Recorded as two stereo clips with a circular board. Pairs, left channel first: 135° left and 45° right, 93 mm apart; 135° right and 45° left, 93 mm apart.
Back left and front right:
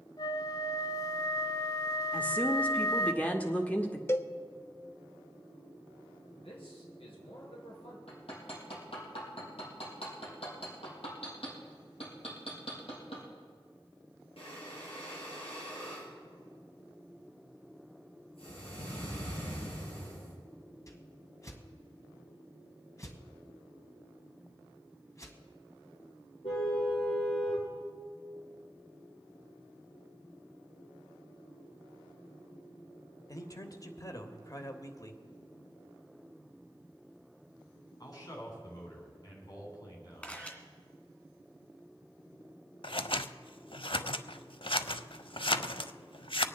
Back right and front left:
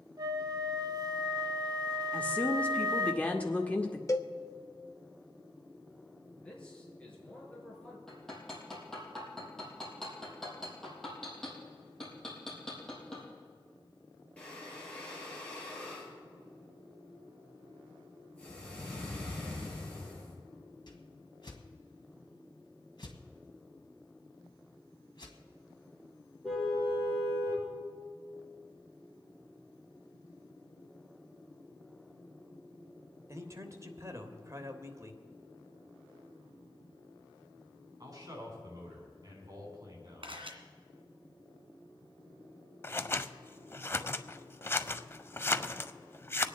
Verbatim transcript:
As soon as people began to look into the... This is more river fun. Then he turned to Geppetto and cried out weakly, "I'll shut off the motor and vol plane down."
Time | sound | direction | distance
0.2 | a flute | 90° left | 1.4 m
2.1 | a woman speaking | straight behind | 1.1 m
4.1 | a cowbell | 175° right | 0.9 m
6.3 | a man speaking | 150° left | 6 m
8.1 | hammering | 140° left | 5 m
14.4 | breathing | 150° left | 5 m
20.9 | a whoosh | 170° right | 1.8 m
26.4 | a car horn | 135° left | 5.5 m
33.3 | a man speaking | 95° left | 1.3 m
38.0 | a man speaking | 90° left | 3.5 m
40.2 | a camera shutter | 60° left | 2 m
42.8 | scissors | 160° left | 0.5 m